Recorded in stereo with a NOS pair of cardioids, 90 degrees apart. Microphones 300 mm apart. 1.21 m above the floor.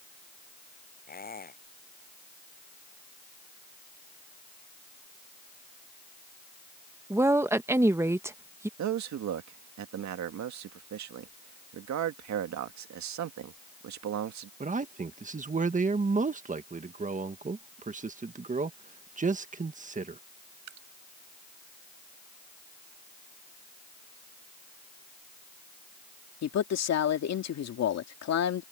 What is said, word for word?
Well, at any rate, those who look at the matter most superficially regard paradox as something which belongs to... But I think this is where they are most likely to grow, Uncle, persisted the girl. Just consider. He put the salad into his wallet, climbed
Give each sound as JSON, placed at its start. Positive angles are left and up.
{"t": 1.1, "sound": "a squeak", "azimuth_deg": 30}
{"t": 7.1, "sound": "a woman speaking", "azimuth_deg": -10}
{"t": 8.8, "sound": "a man speaking", "azimuth_deg": -65}
{"t": 14.6, "sound": "a man speaking", "azimuth_deg": -25}
{"t": 20.7, "sound": "dripping", "azimuth_deg": -65}
{"t": 26.4, "sound": "a man speaking", "azimuth_deg": 60}